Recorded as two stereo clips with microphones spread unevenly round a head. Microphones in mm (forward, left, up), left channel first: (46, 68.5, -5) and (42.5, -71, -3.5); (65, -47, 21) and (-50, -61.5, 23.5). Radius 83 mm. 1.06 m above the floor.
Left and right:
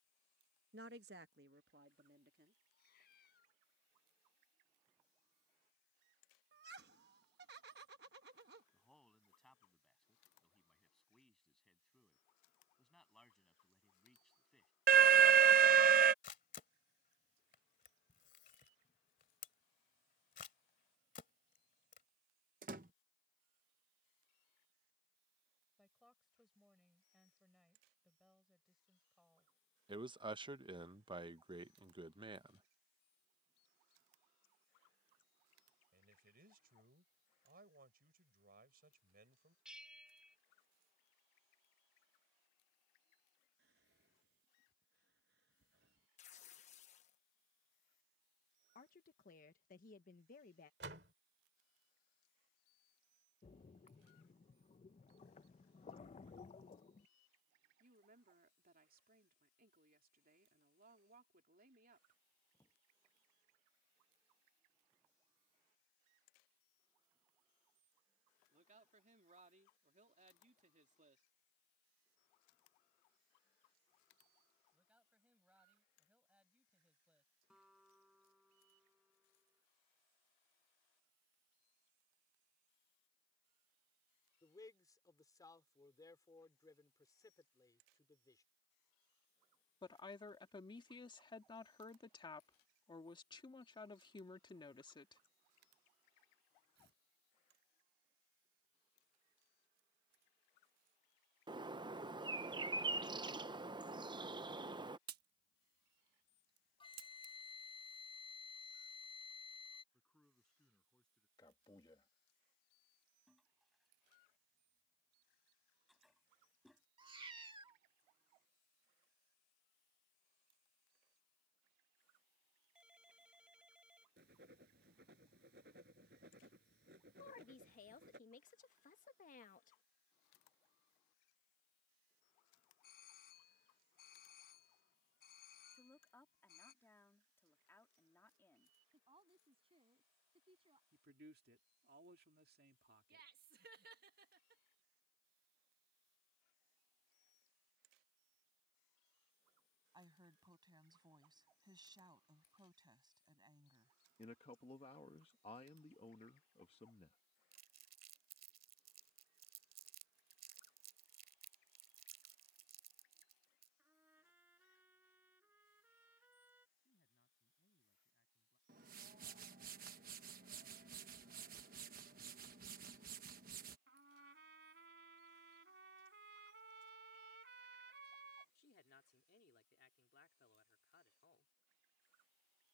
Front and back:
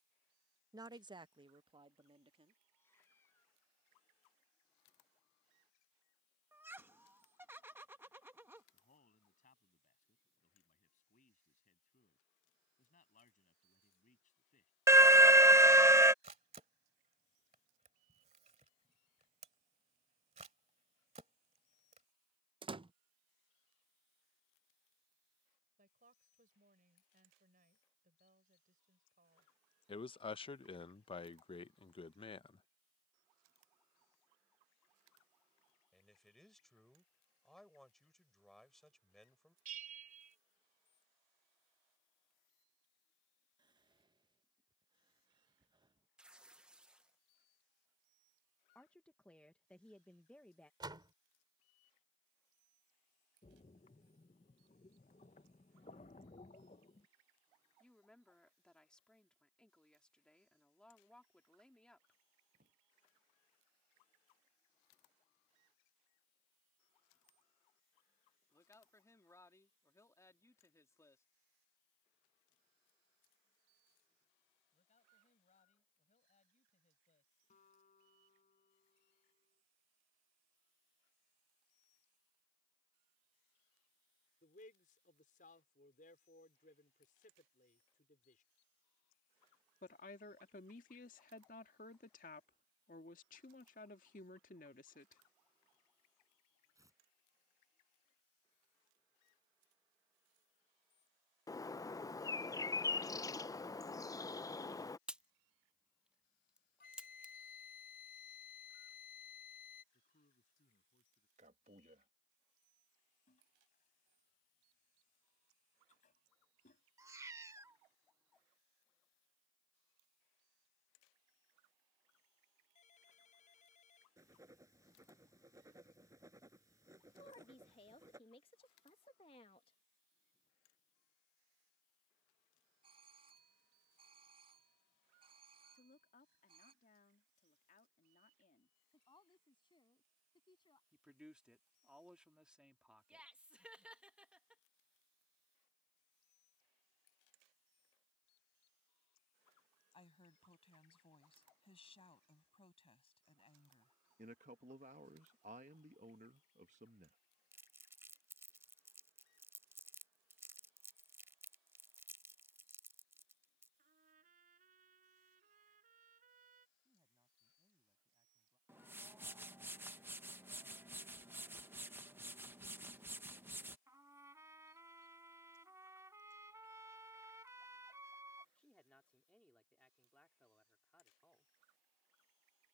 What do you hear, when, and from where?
0.7 s a woman speaking: 115° right; by 2.6 s 135° right
2.7 s a cat meowing: 85° left
6.5 s laughter: 100° right
8.7 s a man speaking: straight ahead
14.9 s an alarm: 110° right
16.2 s a camera shutter: 130° left
22.6 s a door slam: 130° right
25.8 s a woman speaking: straight behind
29.9 s a man speaking: 35° right
35.9 s a man speaking: 80° right
39.6 s a bell: 175° right
43.6 s whispering: 120° right
46.2 s tearing paper: 105° left
48.8 s a woman speaking: 85° left
50.8 s a door slam: 120° right
53.4 s a splash: 45° left
57.8 s a woman speaking: 75° right
62.5 s a drawer: 165° left
68.5 s a man speaking: 60° right
74.7 s a man speaking: 10° right
77.5 s a guitar: 5° right
84.4 s a man speaking: 25° left
89.8 s a woman speaking: 30° left
96.8 s tearing paper: 110° right
101.5 s a bird: 45° right
105.1 s a crack: 90° right
106.8 s a flute: 35° left
109.9 s a man speaking: 5° left
111.4 s a man speaking: 155° left
113.3 s a toilet flushing: straight ahead
117.0 s a cat meowing: 125° right
122.8 s a ringtone: 10° right
124.2 s writing: 110° right
127.2 s a woman speaking: 60° left
132.8 s a doorbell: 125° left
135.7 s a woman speaking: 15° left
138.9 s a woman speaking: 40° right
140.9 s a man speaking: 90° right
143.1 s laughter: 95° right
149.9 s a woman speaking: 30° right
154.2 s a man speaking: 150° left
157.5 s crumpling: 105° right
163.8 s a trumpet: 170° right
166.8 s a man speaking: 115° left
168.7 s a whoosh: 105° right
173.9 s a trumpet: 110° right
178.6 s a man speaking: 90° left